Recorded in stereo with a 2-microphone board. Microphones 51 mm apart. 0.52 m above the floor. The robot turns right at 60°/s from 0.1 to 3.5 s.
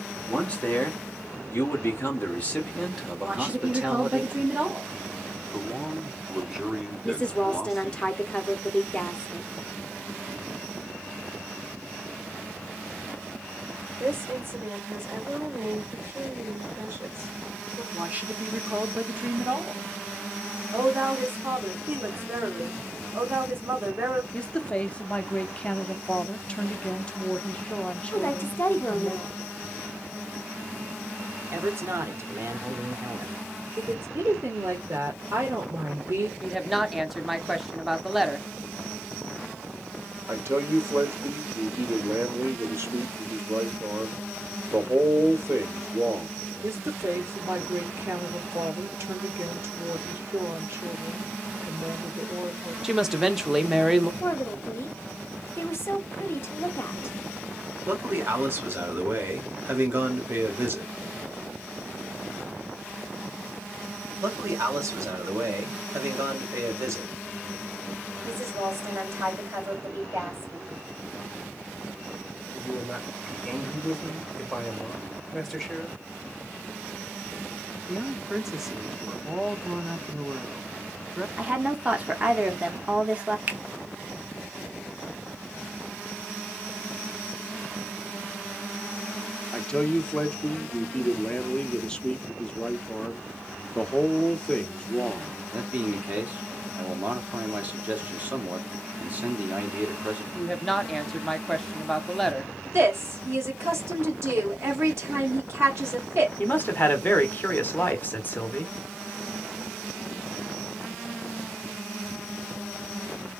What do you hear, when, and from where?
0.3 s a man speaking: 15° left, 2 m; by 4.2 s 155° right, 2 m
3.2 s a woman speaking: 30° right (ahead or behind), 1.2 m; by 4.9 s 25° right (ahead or behind), 1.2 m
5.5 s a man speaking: 10° right (ahead or behind), 1.2 m
7.0 s a woman speaking: 20° left (ahead or behind), 1.1 m
14.0 s a woman speaking: 50° right (ahead or behind), 2 m
17.9 s a woman speaking: 30° right (ahead or behind), 1.7 m
20.7 s a woman speaking: 40° right (ahead or behind), 1.6 m
24.3 s a woman speaking: 20° left (ahead or behind), 0.7 m
28.1 s a woman speaking: 40° left (ahead or behind), 1.0 m
31.5 s a man speaking: 55° right (ahead or behind), 1.2 m
33.8 s a woman speaking: 55° right (ahead or behind), 1.4 m
36.4 s a woman speaking: 5° right (ahead or behind), 0.8 m
40.3 s a man speaking: 55° right (ahead or behind), 1.7 m
46.6 s a woman speaking: 55° right (ahead or behind), 1.7 m
52.8 s a woman speaking: 10° right (ahead or behind), 0.9 m
54.2 s a woman speaking: 45° left (ahead or behind), 0.8 m
57.9 s a man speaking: 45° right (ahead or behind), 1.9 m
64.2 s a man speaking: 70° right (ahead or behind), 2.5 m
68.2 s a woman speaking: 60° right (ahead or behind), 3 m
72.5 s a man speaking: centre (ahead or behind), 1.8 m
77.9 s a woman speaking: 5° right (ahead or behind), 0.9 m
81.4 s a woman speaking: 25° right (ahead or behind), 1.1 m
83.5 s a finger snap: 35° right (ahead or behind), 0.8 m
89.5 s a man speaking: 15° left (ahead or behind), 0.9 m
95.5 s a man speaking: 30° right (ahead or behind), 1.3 m
100.3 s a woman speaking: 5° left (ahead or behind), 0.9 m
102.7 s a woman speaking: 55° right (ahead or behind), 2.5 m
106.4 s a man speaking: 40° left (ahead or behind), 1.3 m